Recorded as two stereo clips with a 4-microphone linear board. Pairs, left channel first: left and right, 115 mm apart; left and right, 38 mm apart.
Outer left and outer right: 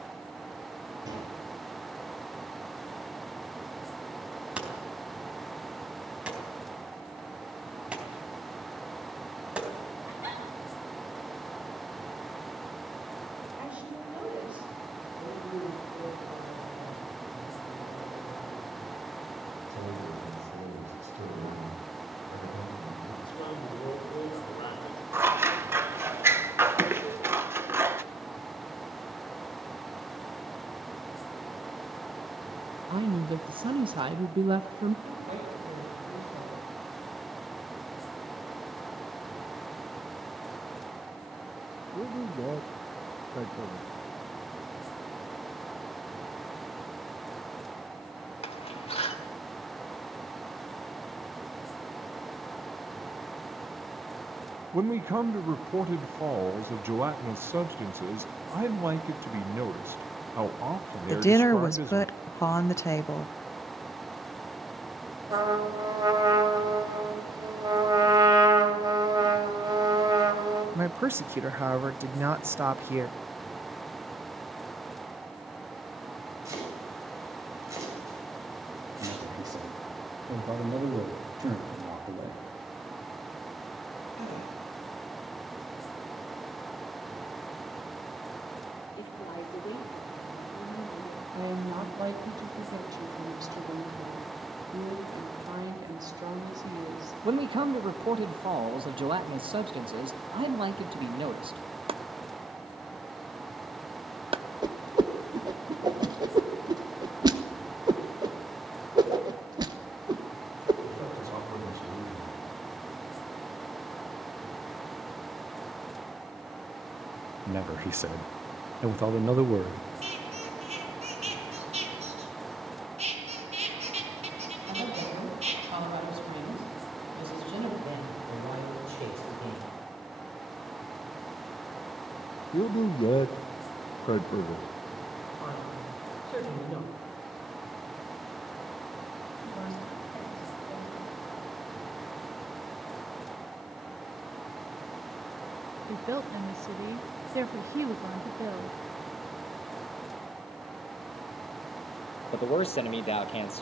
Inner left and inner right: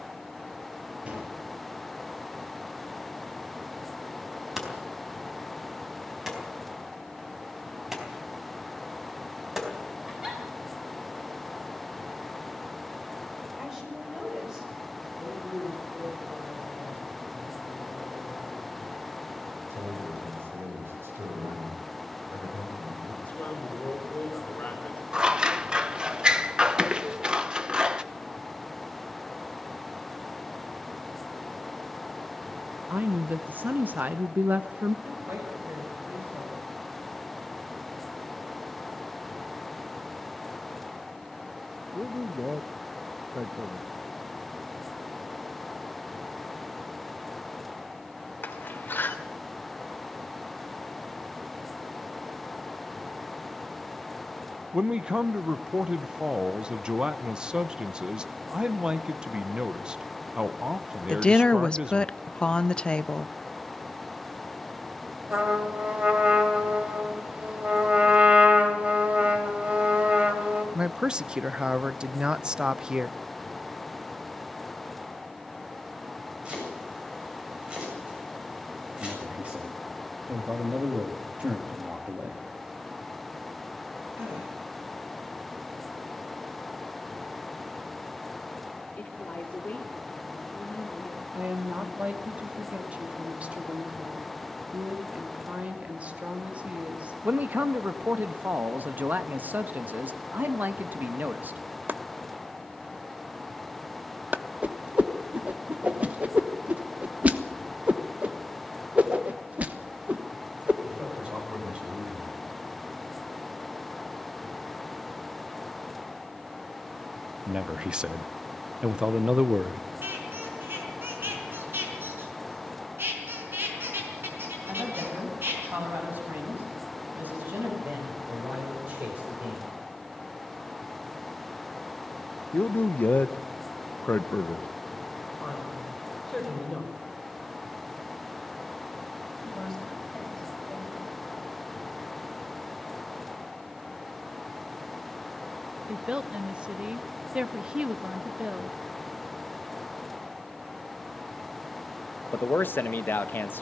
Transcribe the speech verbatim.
I knew that the sunny side would be left for me. What was that? Cried Frodo. When we come to reported falls of gelatinous substances, I'd like it to be noticed how often they the are dinner was described put as upon the table. My persecutor, however, did not stop here. Nothing, he said. And without another word, turned and walked away. It flies away from me whenever you need it. I am not likely to forget you, dear Mister Wingfold, good and kind and strong as he is. When we come to reported falls of gelatinous substances, I'd like it to be noticed. He felt his awkwardness leaving him. Never, he said, and without another word, Emma Decker, Colorado Springs. Mister Jim advanced with a wide face of pain. He'll do yet, cried Frodo. I certainly don't. You must confess that they built in the city, therefore he would learn to build. But the worst enemy thou canst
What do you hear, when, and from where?
1.1 s a gunshot: 35° right (ahead or behind), 5.5 m
4.6 s hammering: 10° right (ahead or behind), 4 m
10.1 s a giggle: 20° right (ahead or behind), 7.5 m
13.6 s a woman speaking: 10° right (ahead or behind), 6 m
15.2 s a man speaking: 50° right (ahead or behind), 7 m
19.7 s a man speaking: 85° right, 5.5 m
23.2 s a man speaking: 40° left (ahead or behind), 3.5 m
25.1 s scissors: 20° right (ahead or behind), 0.9 m
27.0 s a cowbell: 30° right (ahead or behind), 8.5 m
32.9 s a woman speaking: 50° right (ahead or behind), 0.7 m
35.0 s a woman speaking: 75° right (ahead or behind), 5 m
41.9 s a man speaking: 5° right (ahead or behind), 0.6 m
48.4 s a door slam: 60° left (ahead or behind), 2.5 m
54.7 s a man speaking: 20° right (ahead or behind), 0.6 m
61.1 s a woman speaking: 25° left (ahead or behind), 0.6 m
65.3 s a trumpet: 35° right (ahead or behind), 3.5 m
70.8 s a man speaking: 20° right (ahead or behind), 0.6 m
76.5 s chopping: 25° right (ahead or behind), 7.5 m
79.0 s a man speaking: 35° right (ahead or behind), 1.7 m
84.2 s a gasp: 90° right, 8.5 m
89.0 s a woman speaking: 40° left (ahead or behind), 2.5 m
91.3 s a woman speaking: 35° right (ahead or behind), 2.5 m
97.2 s a man speaking: 50° right (ahead or behind), 1.0 m
101.9 s chopping: 50° right (ahead or behind), 0.7 m
104.6 s a whoosh: 35° right (ahead or behind), 1.2 m
110.8 s a man speaking: 30° right (ahead or behind), 5.5 m
117.5 s a man speaking: 20° right (ahead or behind), 0.6 m
120.0 s a squeak: 70° right (ahead or behind), 5 m
124.7 s a woman speaking: 55° right (ahead or behind), 7.5 m
127.8 s a man speaking: 55° right (ahead or behind), 5 m
132.5 s a man speaking: 50° left (ahead or behind), 0.8 m
135.4 s a man speaking: 5° left (ahead or behind), 5 m
139.4 s a woman speaking: 5° left (ahead or behind), 6.5 m
145.9 s a woman speaking: 25° right (ahead or behind), 0.6 m
152.3 s a man speaking: 60° left (ahead or behind), 0.9 m